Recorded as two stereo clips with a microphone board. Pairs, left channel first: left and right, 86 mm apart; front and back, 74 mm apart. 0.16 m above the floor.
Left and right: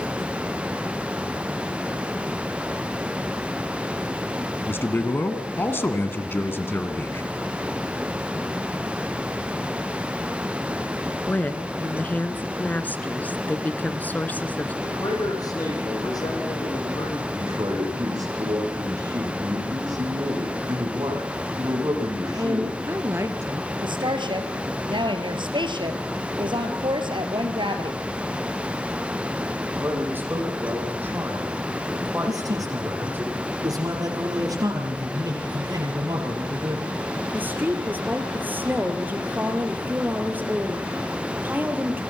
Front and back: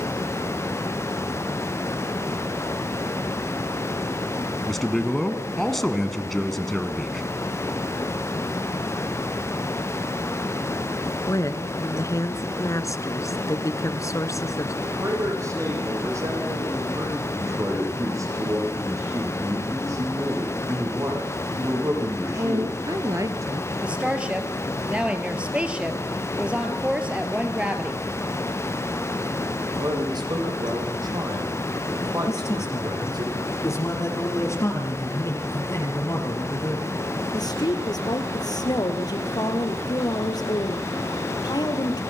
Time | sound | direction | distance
4.7 | a man speaking | 85° left | 1.7 m
11.3 | a woman speaking | 25° left | 1.5 m
14.8 | a man speaking | 135° left | 8.5 m
17.4 | a man speaking | 135° right | 10 m
22.4 | a woman speaking | 145° right | 2.5 m
23.8 | a woman speaking | 105° right | 3 m
29.8 | a man speaking | 155° right | 7.5 m
32.3 | a man speaking | 45° right | 4.5 m
37.3 | a woman speaking | 20° right | 3.5 m